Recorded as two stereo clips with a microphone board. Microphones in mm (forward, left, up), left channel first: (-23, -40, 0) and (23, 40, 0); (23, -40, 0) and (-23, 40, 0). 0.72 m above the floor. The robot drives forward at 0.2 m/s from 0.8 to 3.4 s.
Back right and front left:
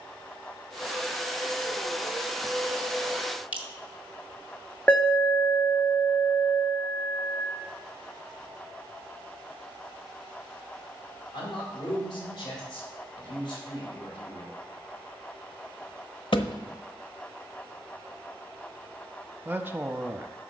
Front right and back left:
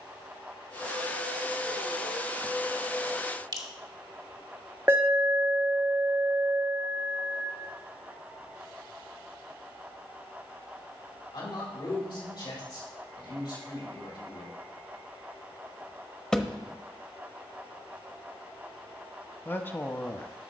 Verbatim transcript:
Unlock rooms and chests and use freely what you need. That's alright.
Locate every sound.
3.5 s dripping: 125° left, 1.2 m
4.9 s an alarm: 165° left, 1.9 m
11.3 s a man speaking: 85° right, 4.5 m
16.3 s a thud: 140° right, 0.9 m
19.4 s a man speaking: straight ahead, 0.8 m